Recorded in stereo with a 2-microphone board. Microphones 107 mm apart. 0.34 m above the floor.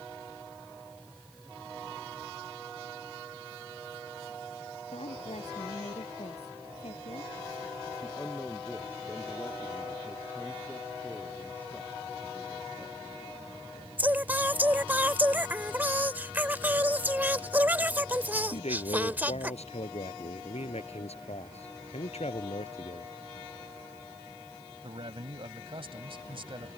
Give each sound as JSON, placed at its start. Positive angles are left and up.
{"t": 4.9, "sound": "a woman speaking", "side_deg": 80}
{"t": 8.0, "sound": "a man speaking", "side_deg": 20}
{"t": 14.0, "sound": "singing", "side_deg": -15}
{"t": 18.5, "sound": "a man speaking", "side_deg": 80}
{"t": 24.8, "sound": "a man speaking", "side_deg": -55}